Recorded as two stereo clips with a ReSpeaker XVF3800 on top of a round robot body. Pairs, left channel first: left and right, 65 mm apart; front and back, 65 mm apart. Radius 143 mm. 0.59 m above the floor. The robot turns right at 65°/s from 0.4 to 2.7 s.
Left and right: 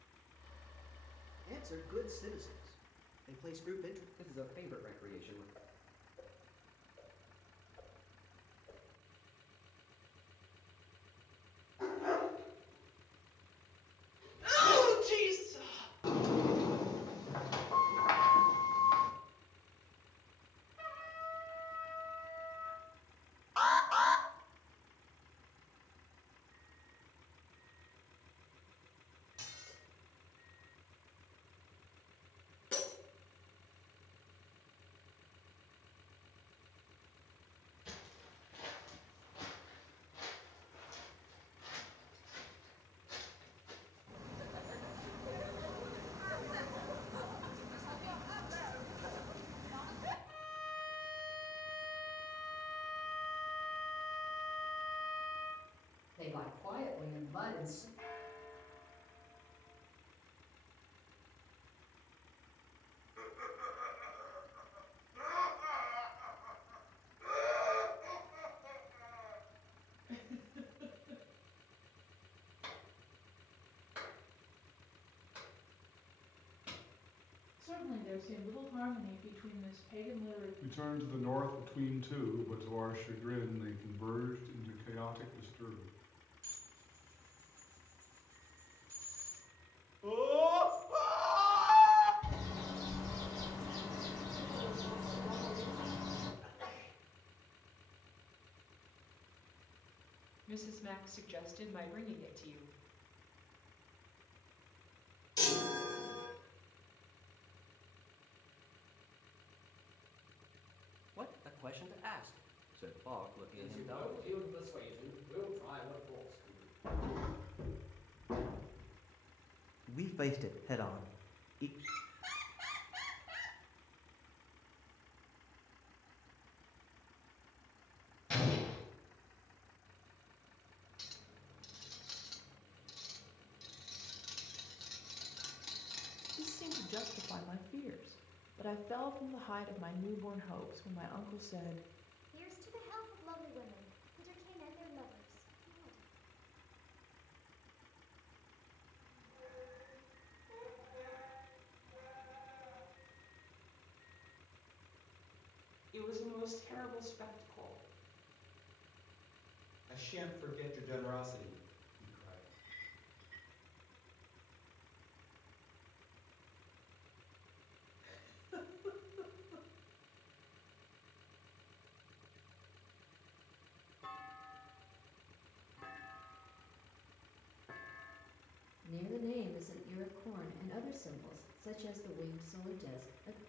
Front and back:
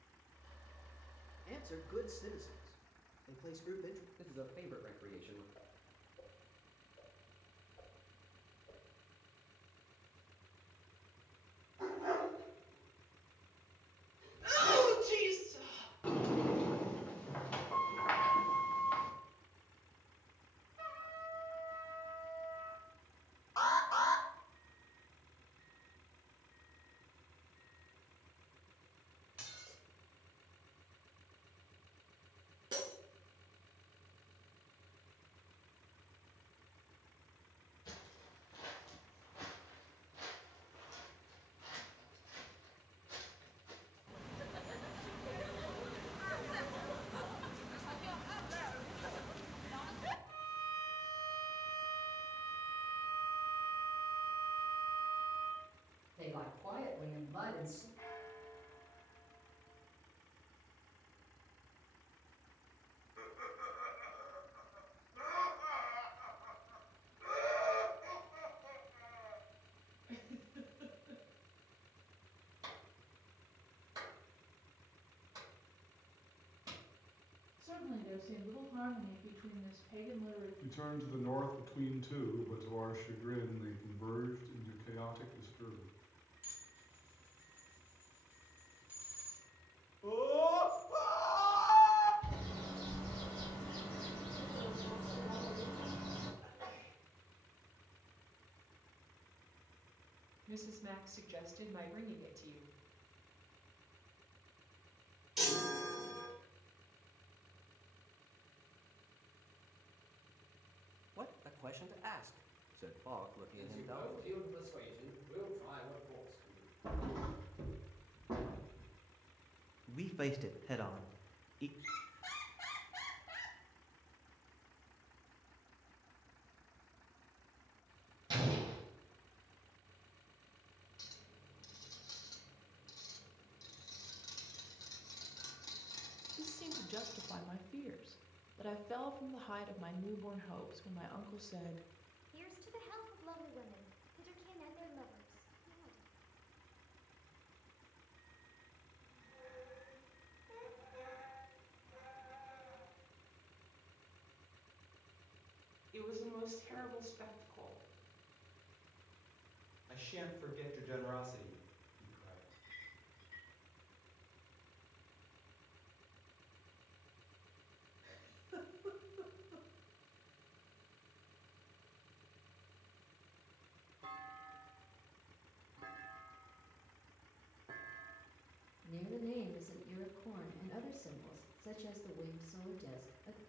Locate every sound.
1.5 s a man speaking: 75° right, 1.2 m; by 4.1 s 5° left, 1.2 m
4.2 s a man speaking: 130° left, 0.9 m
5.5 s a whoosh: 30° left, 0.8 m
11.8 s a dog barking: 170° left, 2 m
14.3 s a shout: 165° left, 2.5 m
16.0 s a sliding door: 70° left, 0.9 m
20.8 s a trumpet: 170° right, 2 m
23.6 s an alarm: straight ahead, 1.4 m
29.4 s dishes clattering: 115° right, 2.0 m
32.7 s breaking glass: 165° left, 1.6 m
37.9 s footsteps: 15° right, 0.7 m; by 45.1 s 145° left, 4 m
44.1 s laughter: 95° right, 0.8 m
50.3 s a violin: 170° right, 0.7 m
56.2 s a woman speaking: 140° left, 3 m
58.0 s a bell: 45° left, 1.4 m
63.2 s laughter: 160° left, 3 m
70.1 s a giggle: 130° right, 3.5 m
72.6 s a clap: 160° right, 3.5 m
77.6 s a woman speaking: 160° left, 2 m
80.6 s a man speaking: 30° left, 1.5 m
86.4 s dishes clattering: 125° right, 3 m
90.0 s a scream: 15° right, 1.6 m
92.2 s a bird: 165° left, 3.5 m
96.4 s a sneeze: 165° left, 2 m
100.5 s a woman speaking: 160° left, 1.4 m
105.4 s a chime: 95° left, 2 m
111.2 s a man speaking: 145° right, 0.8 m
113.5 s a man speaking: 165° left, 3 m
116.8 s a thud: 165° right, 3 m
119.9 s a man speaking: 90° left, 0.7 m
121.8 s a squeak: 45° right, 1.2 m
128.3 s an explosion: 165° left, 0.8 m
131.0 s a clink: 5° right, 1.1 m
136.4 s a woman speaking: 80° left, 0.9 m
142.3 s a woman speaking: 115° right, 1.3 m
149.1 s a squeak: 100° right, 1.0 m
155.9 s a woman speaking: 130° left, 2 m
159.9 s a man speaking: 125° left, 2.5 m
162.5 s a clink: 160° right, 3.5 m
168.0 s a giggle: 140° left, 1.1 m
174.0 s a clunk: straight behind, 0.5 m
178.8 s a woman speaking: 60° left, 1.2 m